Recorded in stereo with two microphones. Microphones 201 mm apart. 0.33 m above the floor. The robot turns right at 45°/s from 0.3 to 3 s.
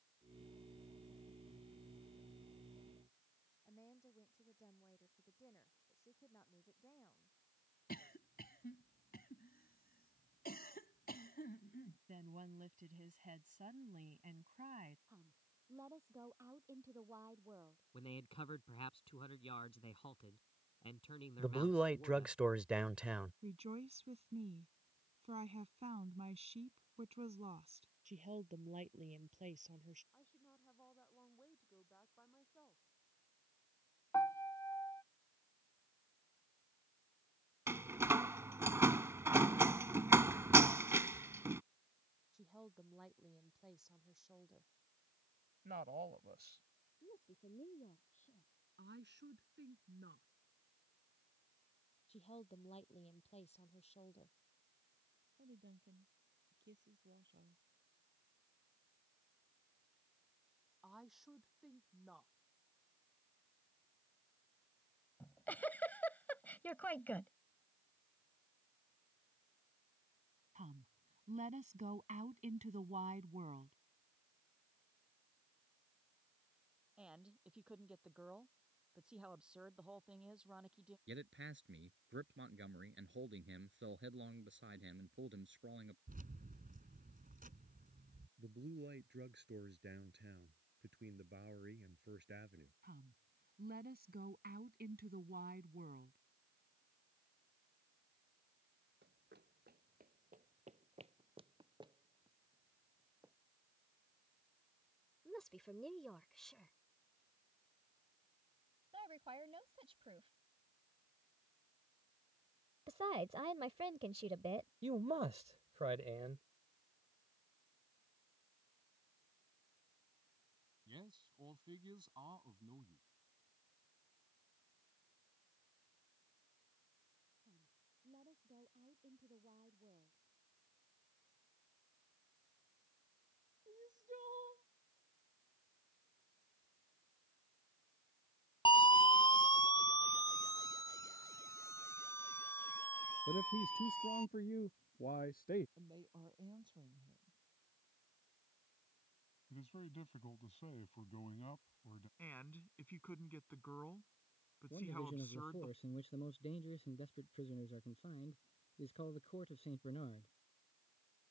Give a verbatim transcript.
Amanda went to the dumbwaiter for the dinner, but she could not move it down. Then one lifted his head suddenly and cried, "Come, let us go out into the wide world." When they had covered perhaps two hundred yards, they halted, and turning their The Blue Light drugstore is downtown. "Rejoice with me, for I have found my sheep which was lost." She held them lightly in place on her. I should not have all that long way to go back by myself. She held them lightly in place on her shoulder. Not all of us. You must be familiar. I should think not. She held them lightly in place on her shoulder. Honey Duncan, kisses wash off. I should think not. You're quite good. Come, let us go out into the wide world. And if you couldn't get the girl, but see how absurd the whole thing is, Ronicky dear? Get it past me, gripped Montgomery, and holding him, fell headlong beside him and pulled him sprawling up. The Blue Light drugstore is downtown, between the Bowery and First Avenue. Come, let us go out into the wide world. You must be from New York, sure. I require no such proof. Besides, I and my friend can shoot a bit. You must, cried Anne. Yes, all figures are of no use. Come, let us go out into the wide world. Please don't. But if he's too strong for you, why, stay. And they are answering him. It is very difficult to say if we're going up or down. And if you couldn't get the girl, but One see how absurd... One division of the force in which the most dangerous and desperate prisoners are confined is called the Court of Saint Bernard.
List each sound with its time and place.
3.6 s a woman speaking: 15° left (ahead or behind)
7.9 s a cough: 50° left (ahead or behind)
12.1 s a woman speaking: 40° right (ahead or behind)
15.1 s a woman speaking: 15° right (ahead or behind)
17.9 s a man speaking: 30° left (ahead or behind)
21.4 s a man speaking: 5° right (ahead or behind)
23.4 s a woman speaking: 30° right (ahead or behind)
28.1 s a woman speaking: 35° right (ahead or behind)
30.1 s a woman speaking: 10° left (ahead or behind)
34.1 s a piano: 15° left (ahead or behind)
37.7 s a door slam: 10° right (ahead or behind)
42.3 s a woman speaking: centre (ahead or behind)
45.6 s a woman speaking: 50° right (ahead or behind)
47.0 s a woman speaking: 35° left (ahead or behind)
48.8 s a woman speaking: 65° right (ahead or behind)
52.1 s a woman speaking: 30° left (ahead or behind)
55.4 s a woman speaking: 60° right (ahead or behind)
60.8 s a woman speaking: centre (ahead or behind)
65.2 s a giggle: 10° left (ahead or behind)
70.5 s a woman speaking: 35° right (ahead or behind)
77.0 s a man speaking: 5° right (ahead or behind)
81.1 s a man speaking: 70° right (ahead or behind)
86.1 s keys jangling: 45° right (ahead or behind)
88.4 s a man speaking: 60° right (ahead or behind)
92.8 s a woman speaking: 55° right (ahead or behind)
99.0 s running footsteps: 65° right (ahead or behind); by 103.3 s 10° right (ahead or behind)
105.2 s a woman speaking: 5° left (ahead or behind)
108.9 s a woman speaking: 30° right (ahead or behind)
112.9 s a woman speaking: 30° right (ahead or behind)
114.8 s a man speaking: 30° right (ahead or behind)
120.9 s a man speaking: 25° right (ahead or behind)
127.4 s a woman speaking: 35° right (ahead or behind)
133.7 s crying: 40° right (ahead or behind)
138.7 s a siren: 25° left (ahead or behind); by 144.3 s 5° left (ahead or behind)
143.3 s a man speaking: 45° left (ahead or behind)
145.8 s a woman speaking: 20° right (ahead or behind)
149.5 s a man speaking: 35° left (ahead or behind)
152.2 s a man speaking: 10° left (ahead or behind)
154.7 s a man speaking: 30° left (ahead or behind)